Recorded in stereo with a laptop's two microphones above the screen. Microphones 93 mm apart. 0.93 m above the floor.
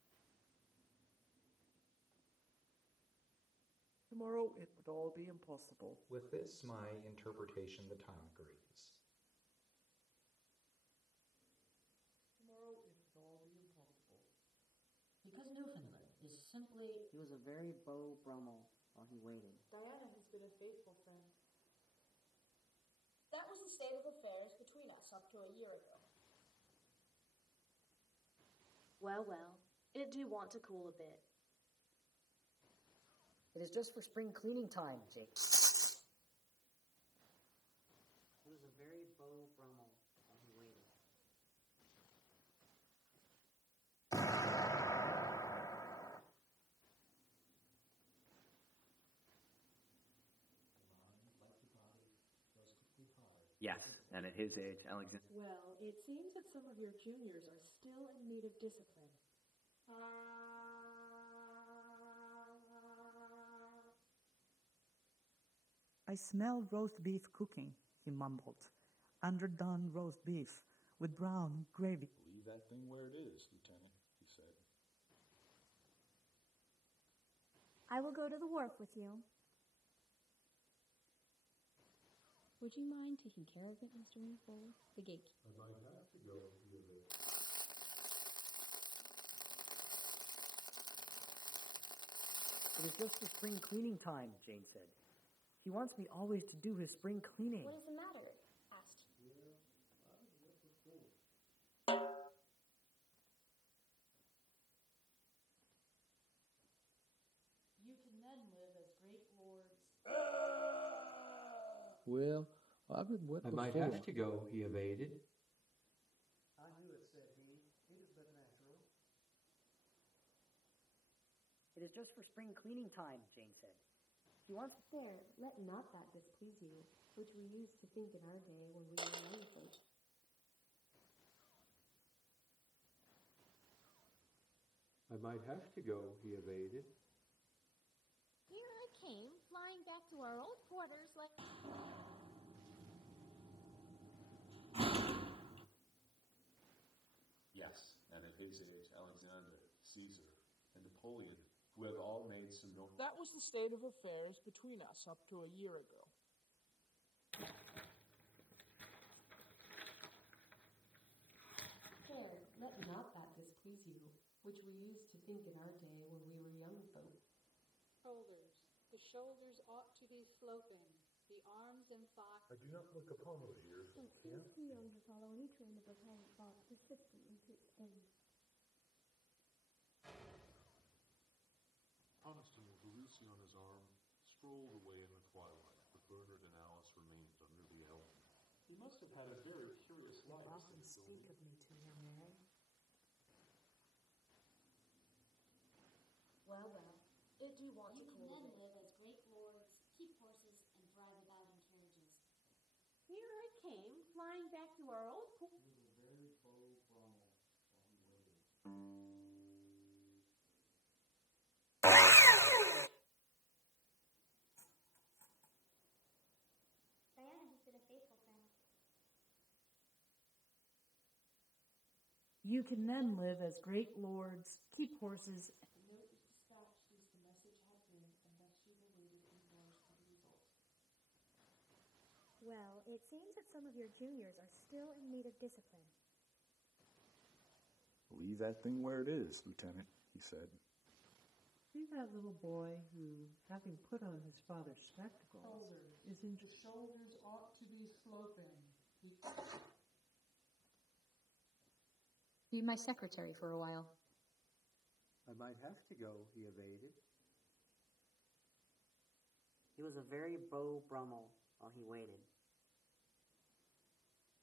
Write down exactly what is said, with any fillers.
Tomorrow it would all be impossible. With this, my interpretation, the town agrees. Tomorrow it would all be impossible. Because Newfoundland is simply... He was a very beau brummel while he waited. Diana has been a faithful friend. That was the state of affairs between us up to a year ago. Well, well, it do want to cool a bit. It is just for spring cleaning time, Jake. He was a very beau brummel while he waited. Yes, and at his age, Alexander... Well, it seems that some of your juniors are still in need of discipline. I smell roast beef cooking, he mumbled. Underdone roast beef with brown gravy. Leave that thing where it is, Lieutenant, he said. I will go to the wharf with you. Would you mind taking care of it, Mister Wingfold? The gate. I might have to go with it. It is just for spring cleaning time, Jane said. He wants me always to do his spring cleaning. What is the matter? Asked. Yeah, I was just a fool. You can then live as great lords. Well, I've been wet before. I might have to go, he evaded. I knew it, said he. It is but natural. It is just for spring cleaning time, Jane said. He wants... There, let not that displease you, which we used to think in our day when we were young folk. I might have to go, he evaded. Here I came, flying back to our old quarters like... Yes, and at his age, Alexander, Caesar, and Napoleon, who have all made some noise. That was the state of affairs between us up to a year ago. There, let not that displease you, which we used to think in our day when we were young folk. Shoulders. The shoulders ought to be sloping, the arms and thighs. I do not look upon those years. And since the young follow any train of propellant thought persistently to its end. Coniston, with Lucy on his arm, strolled away in the twilight, but Bernard and Alice remained under the elm. He must have had a very curious life. You often speak of me to him, Mary. Well, well. It do want you to can then live as great lords, keep horses, and drive about in carriages. Here I came, flying back to our old... He was a very beau brummel while he waited. Diana has been a faithful friend. You can then live as great lords, keep horses... Well, it seems that some of your juniors are still in need of discipline. Leave that thing where it is, Lieutenant, he said. See that little boy who, having put on his father's spectacles, shoulders. is in... The shoulders ought to be sloping. Be my secretary for a while. I might have to go, he evaded. He was a very beau brummel while he waited.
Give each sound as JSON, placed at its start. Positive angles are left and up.
{"t": 4.1, "sound": "a woman speaking", "side_deg": -30, "distance_m": 1.7}
{"t": 6.1, "sound": "a man speaking", "side_deg": 10, "distance_m": 3.0}
{"t": 12.4, "sound": "a woman speaking", "side_deg": -5, "distance_m": 5.0}
{"t": 15.2, "sound": "a man speaking", "side_deg": -55, "distance_m": 6.5}
{"t": 17.1, "sound": "a man speaking", "side_deg": 45, "distance_m": 1.1}
{"t": 19.7, "sound": "a woman speaking", "side_deg": 60, "distance_m": 3.5}
{"t": 23.3, "sound": "a woman speaking", "side_deg": 75, "distance_m": 4.5}
{"t": 29.0, "sound": "a woman speaking", "side_deg": 10, "distance_m": 2.0}
{"t": 33.5, "sound": "a man speaking", "side_deg": -40, "distance_m": 1.8}
{"t": 35.4, "sound": "a rattle", "side_deg": -40, "distance_m": 1.0}
{"t": 38.4, "sound": "a man speaking", "side_deg": -5, "distance_m": 2.0}
{"t": 44.1, "sound": "an explosion", "side_deg": 40, "distance_m": 2.5}
{"t": 50.8, "sound": "a man speaking", "side_deg": 80, "distance_m": 8.5}
{"t": 53.6, "sound": "a man speaking", "side_deg": 15, "distance_m": 1.1}
{"t": 55.3, "sound": "a woman speaking", "side_deg": -60, "distance_m": 2.0}
{"t": 59.9, "sound": "a trumpet", "side_deg": 80, "distance_m": 8.0}
{"t": 66.1, "sound": "a man speaking", "side_deg": -30, "distance_m": 0.6}
{"t": 72.2, "sound": "a man speaking", "side_deg": 70, "distance_m": 2.0}
{"t": 77.9, "sound": "a woman speaking", "side_deg": -30, "distance_m": 0.7}
{"t": 82.6, "sound": "a woman speaking", "side_deg": 70, "distance_m": 0.9}
{"t": 85.4, "sound": "a man speaking", "side_deg": 60, "distance_m": 5.0}
{"t": 87.1, "sound": "frying", "side_deg": 45, "distance_m": 1.2}
{"t": 92.8, "sound": "a man speaking", "side_deg": 20, "distance_m": 0.9}
{"t": 97.6, "sound": "a woman speaking", "side_deg": 60, "distance_m": 2.5}
{"t": 99.2, "sound": "a man speaking", "side_deg": 5, "distance_m": 10.0}
{"t": 101.9, "sound": "a snare drum", "side_deg": 65, "distance_m": 0.6}
{"t": 107.8, "sound": "a woman speaking", "side_deg": 0, "distance_m": 6.0}
{"t": 110.0, "sound": "a shout", "side_deg": 85, "distance_m": 5.0}
{"t": 112.1, "sound": "a man speaking", "side_deg": -70, "distance_m": 0.6}
{"t": 113.4, "sound": "a man speaking", "side_deg": -5, "distance_m": 3.5}
{"t": 116.6, "sound": "a man speaking", "side_deg": 40, "distance_m": 5.0}
{"t": 121.8, "sound": "a man speaking", "side_deg": 20, "distance_m": 1.5}
{"t": 124.9, "sound": "a woman speaking", "side_deg": 70, "distance_m": 1.8}
{"t": 129.0, "sound": "a dropped coin", "side_deg": -60, "distance_m": 2.0}
{"t": 135.1, "sound": "a man speaking", "side_deg": 10, "distance_m": 2.0}
{"t": 138.5, "sound": "a woman speaking", "side_deg": 50, "distance_m": 0.8}
{"t": 141.4, "sound": "a door slam", "side_deg": -80, "distance_m": 1.6}
{"t": 147.5, "sound": "a man speaking", "side_deg": 60, "distance_m": 4.5}
{"t": 153.0, "sound": "a woman speaking", "side_deg": 70, "distance_m": 0.6}
{"t": 157.3, "sound": "crumpling", "side_deg": 15, "distance_m": 2.0}
{"t": 162.1, "sound": "a woman speaking", "side_deg": 70, "distance_m": 6.0}
{"t": 168.0, "sound": "a woman speaking", "side_deg": -70, "distance_m": 2.5}
{"t": 172.5, "sound": "a man speaking", "side_deg": 40, "distance_m": 3.0}
{"t": 174.0, "sound": "a woman speaking", "side_deg": 25, "distance_m": 2.0}
{"t": 180.0, "sound": "an explosion", "side_deg": -5, "distance_m": 3.0}
{"t": 182.2, "sound": "a man speaking", "side_deg": -60, "distance_m": 3.5}
{"t": 188.7, "sound": "a man speaking", "side_deg": 70, "distance_m": 6.0}
{"t": 190.3, "sound": "a woman speaking", "side_deg": 35, "distance_m": 3.0}
{"t": 196.5, "sound": "a woman speaking", "side_deg": 60, "distance_m": 4.5}
{"t": 197.9, "sound": "a woman speaking", "side_deg": 70, "distance_m": 7.5}
{"t": 203.1, "sound": "a woman speaking", "side_deg": -25, "distance_m": 2.0}
{"t": 205.6, "sound": "a man speaking", "side_deg": 60, "distance_m": 8.0}
{"t": 208.7, "sound": "a guitar", "side_deg": 25, "distance_m": 2.5}
{"t": 211.8, "sound": "sawing", "side_deg": 30, "distance_m": 0.6}
{"t": 214.6, "sound": "cutlery clinking", "side_deg": 30, "distance_m": 4.0}
{"t": 217.2, "sound": "a woman speaking", "side_deg": -5, "distance_m": 5.5}
{"t": 222.4, "sound": "a woman speaking", "side_deg": 25, "distance_m": 0.9}
{"t": 225.8, "sound": "a woman speaking", "side_deg": 65, "distance_m": 9.0}
{"t": 232.4, "sound": "a woman speaking", "side_deg": -30, "distance_m": 1.6}
{"t": 238.1, "sound": "a man speaking", "side_deg": -35, "distance_m": 1.0}
{"t": 241.7, "sound": "a woman speaking", "side_deg": -25, "distance_m": 1.1}
{"t": 245.4, "sound": "a woman speaking", "side_deg": 50, "distance_m": 5.5}
{"t": 249.2, "sound": "tearing paper", "side_deg": -45, "distance_m": 1.6}
{"t": 252.5, "sound": "a woman speaking", "side_deg": 45, "distance_m": 1.3}
{"t": 255.3, "sound": "a man speaking", "side_deg": 40, "distance_m": 1.7}
{"t": 259.8, "sound": "a man speaking", "side_deg": -25, "distance_m": 2.0}